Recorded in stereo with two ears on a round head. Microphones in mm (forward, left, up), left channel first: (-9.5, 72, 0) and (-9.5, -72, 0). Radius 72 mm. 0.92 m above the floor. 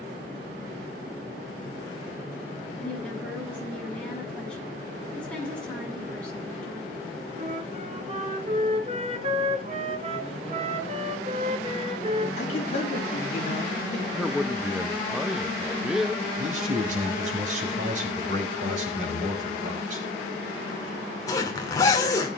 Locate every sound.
2.8 s a woman speaking: 10° left (ahead or behind), 7 m
7.4 s a flute: 40° right (ahead or behind), 2 m
12.4 s a man speaking: 45° left (ahead or behind), 6 m
14.1 s a man speaking: 5° right (ahead or behind), 0.8 m
16.4 s a man speaking: 50° right (ahead or behind), 4.5 m
21.3 s a zipper: 20° left (ahead or behind), 2.5 m